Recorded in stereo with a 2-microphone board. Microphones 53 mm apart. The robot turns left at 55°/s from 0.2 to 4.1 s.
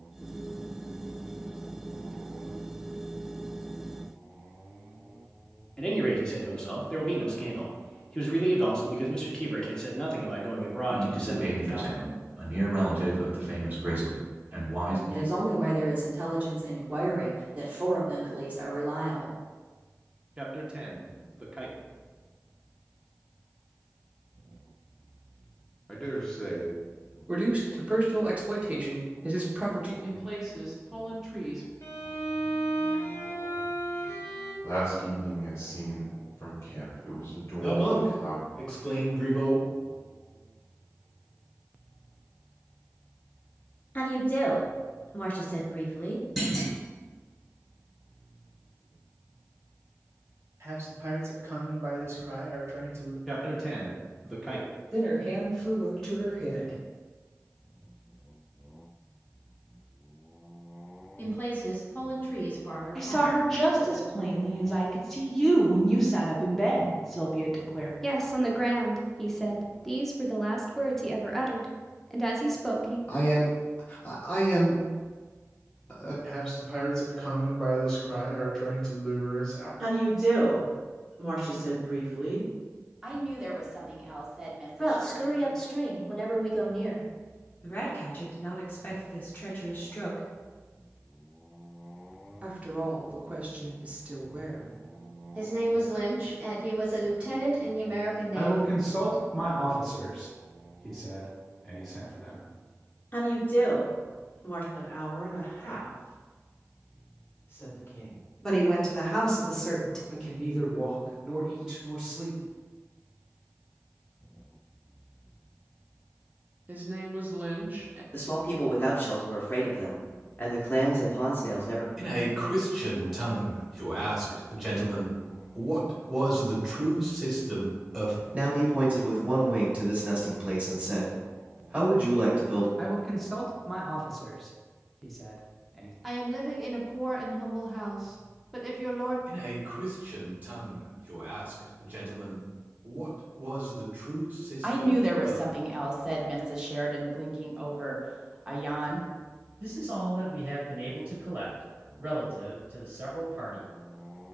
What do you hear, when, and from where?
5.8 s a man speaking: 15° left (ahead or behind), 0.9 m
10.9 s a man speaking: 30° right (ahead or behind), 1.7 m
15.1 s a woman speaking: 25° right (ahead or behind), 1.2 m
20.4 s a man speaking: 20° right (ahead or behind), 0.8 m
25.9 s a man speaking: 10° left (ahead or behind), 0.8 m
27.3 s a man speaking: 25° right (ahead or behind), 1.1 m
30.0 s a woman speaking: 5° right (ahead or behind), 1.1 m
31.8 s a violin: 55° left (ahead or behind), 0.7 m
34.6 s a man speaking: 50° left (ahead or behind), 1.8 m
37.6 s a man speaking: 20° left (ahead or behind), 1.6 m
44.0 s a woman speaking: 30° left (ahead or behind), 0.8 m
46.4 s a clunk: 5° right (ahead or behind), 1.4 m
50.6 s a man speaking: 60° right (ahead or behind), 1.6 m
53.3 s a man speaking: 5° left (ahead or behind), 1.0 m
54.9 s a woman speaking: 10° right (ahead or behind), 1.8 m
61.2 s a woman speaking: 35° left (ahead or behind), 1.4 m
63.0 s a woman speaking: 5° left (ahead or behind), 0.7 m
68.0 s a woman speaking: 5° left (ahead or behind), 0.6 m
73.1 s a man speaking: 25° left (ahead or behind), 0.8 m
76.2 s a man speaking: 10° right (ahead or behind), 1.6 m
79.8 s a woman speaking: 10° right (ahead or behind), 1.4 m
83.0 s a woman speaking: 10° right (ahead or behind), 1.2 m
84.8 s a woman speaking: 5° left (ahead or behind), 1.1 m
87.6 s a woman speaking: 35° left (ahead or behind), 0.9 m
92.4 s a woman speaking: 25° right (ahead or behind), 0.9 m
95.3 s a woman speaking: 25° right (ahead or behind), 1.1 m
98.3 s a man speaking: 5° left (ahead or behind), 1.1 m
103.1 s a woman speaking: 35° left (ahead or behind), 1.1 m
104.8 s a woman speaking: 45° left (ahead or behind), 1.6 m
108.4 s a woman speaking: 10° left (ahead or behind), 1.3 m
110.1 s a man speaking: 15° right (ahead or behind), 1.4 m
116.7 s a woman speaking: 35° right (ahead or behind), 0.9 m
118.1 s a man speaking: 35° left (ahead or behind), 0.9 m
122.0 s a man speaking: 15° right (ahead or behind), 2.0 m
128.3 s a man speaking: 25° right (ahead or behind), 1.7 m
132.8 s a man speaking: centre (ahead or behind), 0.8 m
136.0 s a woman speaking: centre (ahead or behind), 0.7 m
139.3 s a man speaking: 35° right (ahead or behind), 1.7 m
144.6 s a woman speaking: 15° right (ahead or behind), 0.9 m
149.6 s a man speaking: 30° right (ahead or behind), 2.0 m